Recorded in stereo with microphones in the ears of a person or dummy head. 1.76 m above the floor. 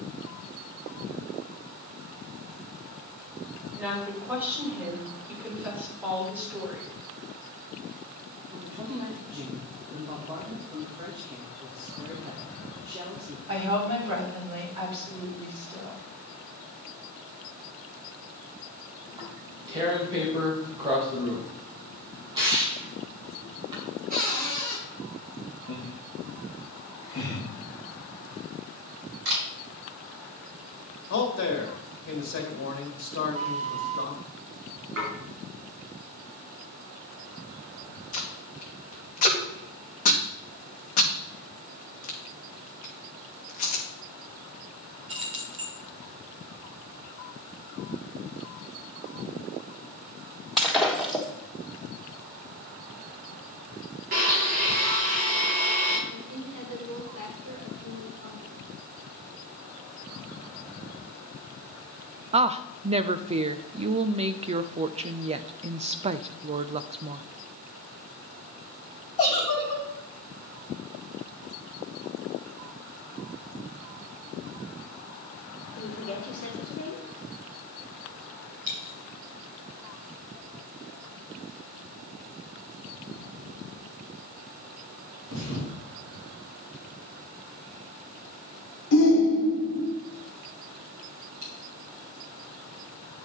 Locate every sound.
3.8 s a woman speaking: 10° right (ahead or behind), 7 m
8.5 s a man speaking: 25° right (ahead or behind), 1.9 m
13.5 s a woman speaking: 20° right (ahead or behind), 6 m
19.1 s tearing paper: 20° right (ahead or behind), 3 m
24.1 s a cupboard door: 40° right (ahead or behind), 5.5 m
25.7 s laughter: 30° left (ahead or behind), 3.5 m
29.2 s a camera shutter: 60° right (ahead or behind), 3.5 m
31.1 s a man speaking: 60° left (ahead or behind), 3 m
33.3 s a flute: 35° right (ahead or behind), 0.5 m
35.0 s dishes clattering: 60° right (ahead or behind), 5 m
38.1 s tape being pulled: 45° left (ahead or behind), 2 m
45.1 s keys jangling: 25° right (ahead or behind), 0.8 m
50.6 s breaking glass: centre (ahead or behind), 1.4 m
54.1 s a blender: 40° right (ahead or behind), 2.5 m
56.1 s a woman speaking: 40° right (ahead or behind), 6.5 m
62.3 s a woman speaking: 30° right (ahead or behind), 0.5 m
69.2 s a giggle: 35° left (ahead or behind), 3 m
75.7 s a woman speaking: 50° left (ahead or behind), 3.5 m
78.7 s a dropped coin: 55° right (ahead or behind), 5 m
85.2 s a thud: 40° right (ahead or behind), 4 m
88.9 s a shout: 75° left (ahead or behind), 1.8 m
91.4 s a dropped coin: 30° right (ahead or behind), 2.5 m